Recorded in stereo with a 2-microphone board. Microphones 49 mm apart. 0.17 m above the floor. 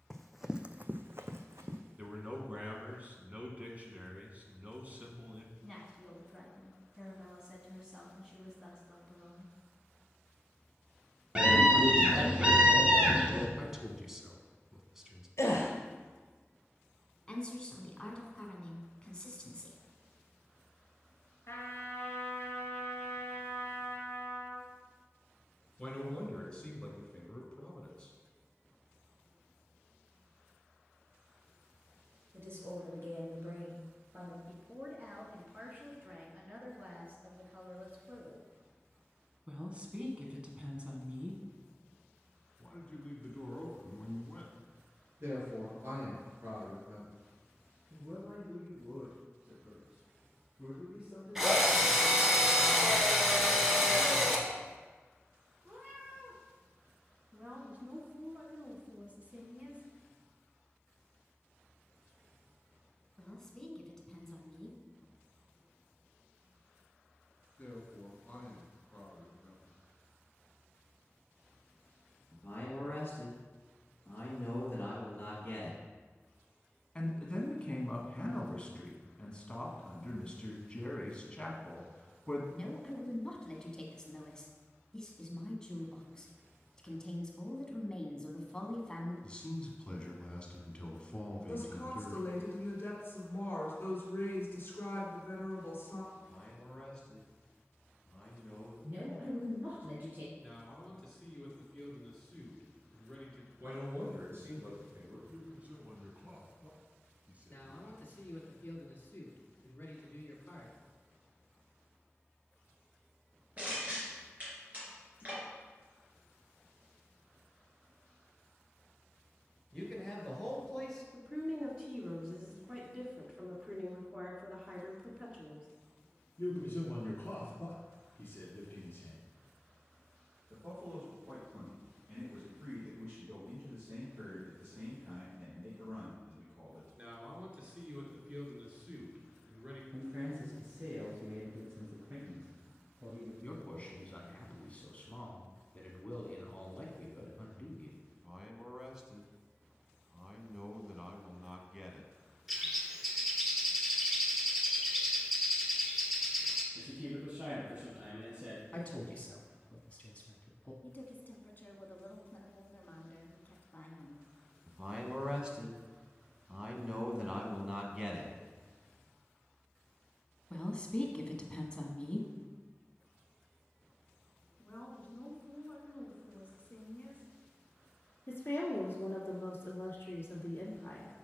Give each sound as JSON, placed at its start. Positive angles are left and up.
{"t": 0.1, "sound": "running footsteps", "side_deg": 10, "distance_m": 0.7}
{"t": 2.0, "sound": "a man speaking", "side_deg": -30, "distance_m": 1.3}
{"t": 5.6, "sound": "a woman speaking", "side_deg": -15, "distance_m": 1.7}
{"t": 11.3, "sound": "a scream", "side_deg": -20, "distance_m": 1.2}
{"t": 13.6, "sound": "a man speaking", "side_deg": -10, "distance_m": 1.1}
{"t": 15.4, "sound": "a gasp", "side_deg": 70, "distance_m": 1.5}
{"t": 17.3, "sound": "a woman speaking", "side_deg": 20, "distance_m": 1.4}
{"t": 21.5, "sound": "a trumpet", "side_deg": 60, "distance_m": 1.8}
{"t": 25.8, "sound": "a man speaking", "side_deg": 15, "distance_m": 1.5}
{"t": 32.3, "sound": "a woman speaking", "side_deg": -55, "distance_m": 2.5}
{"t": 34.5, "sound": "a woman speaking", "side_deg": -40, "distance_m": 2.0}
{"t": 39.5, "sound": "a woman speaking", "side_deg": -25, "distance_m": 1.2}
{"t": 42.6, "sound": "a man speaking", "side_deg": 20, "distance_m": 1.2}
{"t": 45.2, "sound": "a man speaking", "side_deg": -60, "distance_m": 3.0}
{"t": 47.9, "sound": "a man speaking", "side_deg": -20, "distance_m": 2.0}
{"t": 51.4, "sound": "a drill", "side_deg": -10, "distance_m": 1.2}
{"t": 55.6, "sound": "a cat meowing", "side_deg": -60, "distance_m": 3.5}
{"t": 57.3, "sound": "a woman speaking", "side_deg": -30, "distance_m": 1.5}
{"t": 63.2, "sound": "a woman speaking", "side_deg": 10, "distance_m": 1.5}
{"t": 67.6, "sound": "a man speaking", "side_deg": 30, "distance_m": 1.6}
{"t": 72.3, "sound": "a man speaking", "side_deg": 30, "distance_m": 1.7}
{"t": 77.0, "sound": "a man speaking", "side_deg": 20, "distance_m": 1.3}
{"t": 82.5, "sound": "a woman speaking", "side_deg": 15, "distance_m": 1.1}
{"t": 89.2, "sound": "a man speaking", "side_deg": 20, "distance_m": 1.3}
{"t": 91.5, "sound": "a woman speaking", "side_deg": 40, "distance_m": 2.0}
{"t": 96.1, "sound": "a man speaking", "side_deg": 15, "distance_m": 2.5}
{"t": 98.8, "sound": "a woman speaking", "side_deg": -40, "distance_m": 2.0}
{"t": 100.4, "sound": "a man speaking", "side_deg": 0, "distance_m": 2.5}
{"t": 103.6, "sound": "a man speaking", "side_deg": -60, "distance_m": 2.5}
{"t": 105.3, "sound": "a man speaking", "side_deg": -30, "distance_m": 1.3}
{"t": 107.5, "sound": "a man speaking", "side_deg": 40, "distance_m": 1.9}
{"t": 113.6, "sound": "crushing", "side_deg": -35, "distance_m": 3.5}
{"t": 119.7, "sound": "a man speaking", "side_deg": 5, "distance_m": 2.5}
{"t": 121.1, "sound": "a woman speaking", "side_deg": -25, "distance_m": 1.7}
{"t": 126.4, "sound": "a man speaking", "side_deg": 40, "distance_m": 1.5}
{"t": 130.5, "sound": "a man speaking", "side_deg": -60, "distance_m": 3.0}
{"t": 137.0, "sound": "a man speaking", "side_deg": -30, "distance_m": 2.0}
{"t": 139.9, "sound": "a man speaking", "side_deg": -50, "distance_m": 3.0}
{"t": 143.4, "sound": "a man speaking", "side_deg": 30, "distance_m": 1.5}
{"t": 148.1, "sound": "a man speaking", "side_deg": -10, "distance_m": 1.0}
{"t": 152.5, "sound": "a bird", "side_deg": -10, "distance_m": 1.3}
{"t": 156.8, "sound": "a man speaking", "side_deg": -35, "distance_m": 3.5}
{"t": 158.7, "sound": "a man speaking", "side_deg": 30, "distance_m": 1.1}
{"t": 160.8, "sound": "a woman speaking", "side_deg": 40, "distance_m": 1.2}
{"t": 164.7, "sound": "a man speaking", "side_deg": -20, "distance_m": 1.0}
{"t": 170.5, "sound": "a woman speaking", "side_deg": 20, "distance_m": 1.0}
{"t": 174.6, "sound": "a woman speaking", "side_deg": 30, "distance_m": 1.5}
{"t": 178.3, "sound": "a woman speaking", "side_deg": 45, "distance_m": 1.8}